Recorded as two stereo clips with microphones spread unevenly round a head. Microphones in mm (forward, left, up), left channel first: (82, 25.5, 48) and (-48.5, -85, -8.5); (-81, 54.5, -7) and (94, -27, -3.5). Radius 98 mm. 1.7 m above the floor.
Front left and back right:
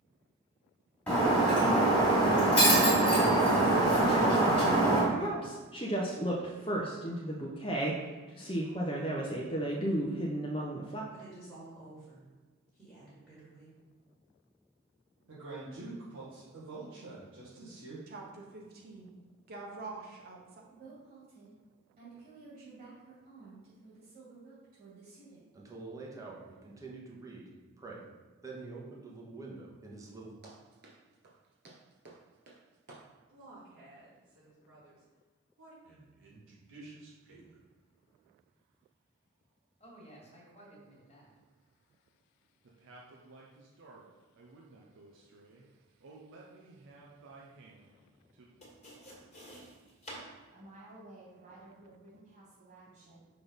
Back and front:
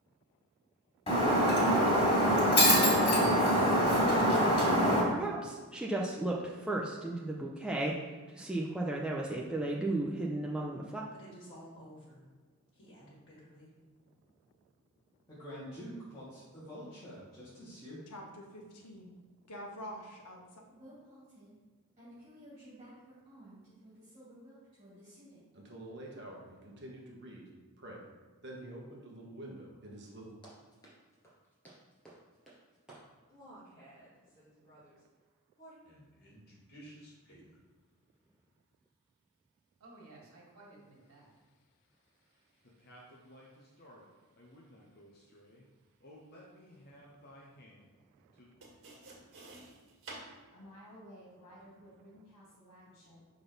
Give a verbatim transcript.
Perhaps she just looked first into the bouquet to see whether there was a billet doux hidden among the flowers. But it is all over, he added bitterly. The Grand Duke pots the vulture just as you. Chapter fifteen. Gavroche outside. Beau halted, and Cuvio drew back her arm to throw the silver rope toward the suited. Until a late hour he continued to read, pray. Then he opened a little window in his little... Blockhead, said his brothers. What an injudicious payment. Oh yes, I quite admit that. The path of life is dark. I would not go astray. Oh, let me have thy hand to... A mile away, the rider who had ridden past the wagon shed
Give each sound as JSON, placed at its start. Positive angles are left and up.
{"t": 1.1, "sound": "breaking glass", "azimuth_deg": 100, "distance_m": 2.0}
{"t": 5.1, "sound": "a woman speaking", "azimuth_deg": 60, "distance_m": 0.6}
{"t": 11.1, "sound": "a woman speaking", "azimuth_deg": 125, "distance_m": 1.7}
{"t": 15.3, "sound": "a man speaking", "azimuth_deg": -135, "distance_m": 2.0}
{"t": 18.1, "sound": "a woman speaking", "azimuth_deg": 175, "distance_m": 1.2}
{"t": 20.7, "sound": "a woman speaking", "azimuth_deg": -90, "distance_m": 3.0}
{"t": 25.5, "sound": "a man speaking", "azimuth_deg": -60, "distance_m": 1.4}
{"t": 30.4, "sound": "running footsteps", "azimuth_deg": -160, "distance_m": 1.9}
{"t": 33.3, "sound": "a woman speaking", "azimuth_deg": -130, "distance_m": 3.0}
{"t": 35.8, "sound": "a man speaking", "azimuth_deg": -160, "distance_m": 2.5}
{"t": 39.8, "sound": "a man speaking", "azimuth_deg": -10, "distance_m": 2.0}
{"t": 42.6, "sound": "a man speaking", "azimuth_deg": -160, "distance_m": 0.9}
{"t": 48.6, "sound": "chopping", "azimuth_deg": -5, "distance_m": 2.0}
{"t": 50.5, "sound": "a woman speaking", "azimuth_deg": 165, "distance_m": 1.8}